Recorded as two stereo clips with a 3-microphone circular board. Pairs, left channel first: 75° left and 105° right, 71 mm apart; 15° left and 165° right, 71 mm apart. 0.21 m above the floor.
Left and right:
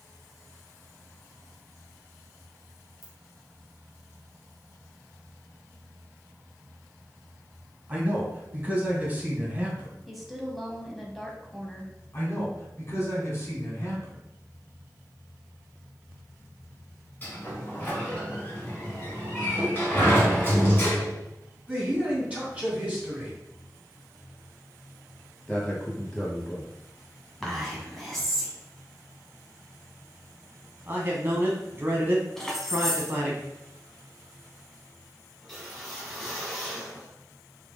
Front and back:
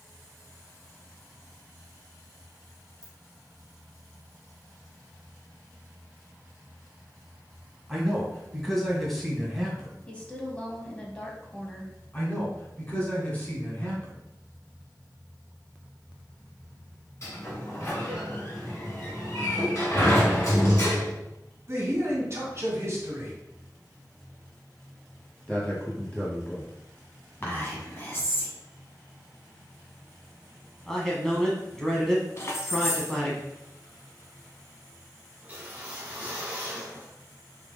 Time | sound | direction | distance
3.0 | a ringtone | 10° right | 1.8 m
7.9 | a man speaking | 70° right | 1.3 m
10.1 | a woman speaking | 15° right | 1.0 m
12.1 | a man speaking | 65° left | 1.8 m
17.2 | a sliding door | 25° left | 2 m
21.7 | a man speaking | 165° right | 2.0 m
25.5 | a man speaking | 30° left | 1.3 m
27.4 | whispering | 10° right | 1.5 m
30.9 | a man speaking | 65° right | 1.3 m
32.4 | keys jangling | 10° right | 1.0 m
35.4 | a whoosh | 160° left | 1.7 m